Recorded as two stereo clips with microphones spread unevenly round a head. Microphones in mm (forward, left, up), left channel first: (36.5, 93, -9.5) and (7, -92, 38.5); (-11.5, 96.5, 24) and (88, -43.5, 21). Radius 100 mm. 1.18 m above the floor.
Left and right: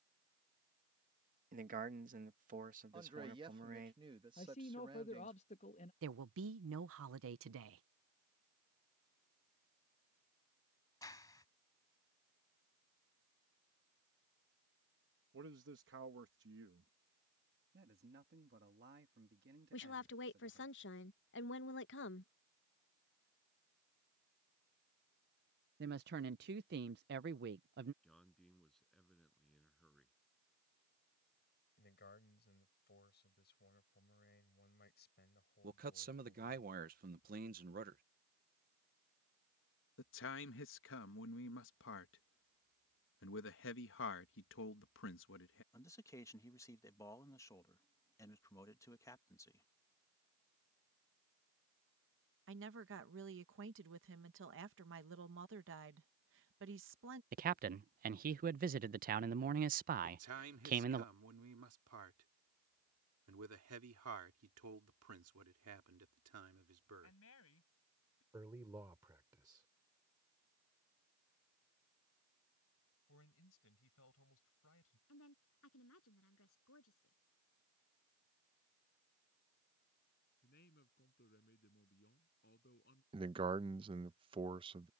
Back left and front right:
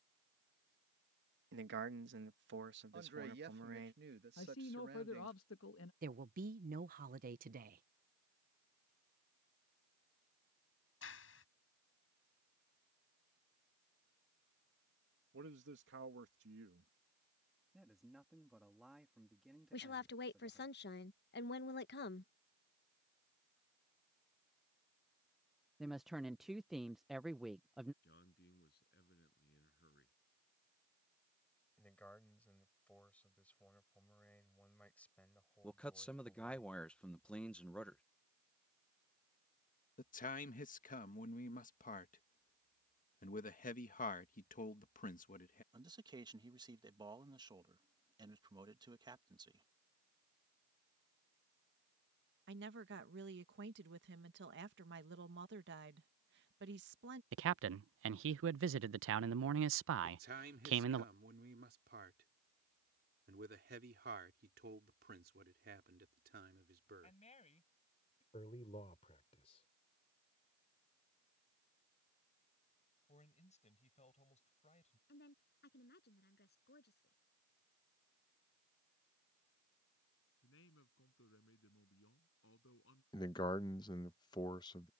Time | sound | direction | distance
1.5 | a man speaking | 50° right | ?
2.9 | a man speaking | 30° right | ?
4.4 | a man speaking | 140° left | ?
6.0 | a woman speaking | 90° right | ?
11.0 | a clap | 155° left | ?
15.3 | a man speaking | 70° right | ?
17.7 | a man speaking | 145° right | ?
19.7 | a woman speaking | 100° left | ?
25.8 | a woman speaking | 145° right | ?
28.0 | a man speaking | 170° left | ?
31.8 | a man speaking | 45° left | ?
35.6 | a man speaking | 150° right | ?
40.0 | a man speaking | 85° left | ?
45.7 | a man speaking | 10° left | ?
52.5 | a woman speaking | 75° right | ?
57.3 | a man speaking | 55° right | ?
60.0 | a man speaking | 100° right | ?
67.0 | a woman speaking | 75° left | ?
68.3 | a man speaking | 170° right | ?
73.1 | a man speaking | 75° left | ?
75.1 | a woman speaking | 100° left | ?
80.4 | a man speaking | 125° left | ?
83.1 | a man speaking | 165° right | ?